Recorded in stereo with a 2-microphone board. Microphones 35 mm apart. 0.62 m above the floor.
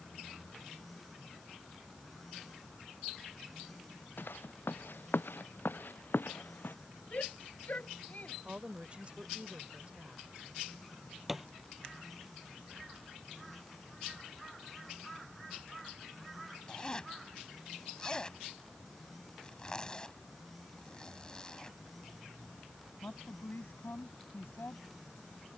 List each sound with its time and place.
4.2 s footsteps: 75° left (ahead or behind); by 6.8 s 65° left (ahead or behind)
7.1 s a shout: 45° left (ahead or behind)
8.4 s a woman speaking: 35° right (ahead or behind)
11.3 s a thud: 5° right (ahead or behind)
16.7 s a zipper: 20° left (ahead or behind)
23.0 s a man speaking: 65° left (ahead or behind)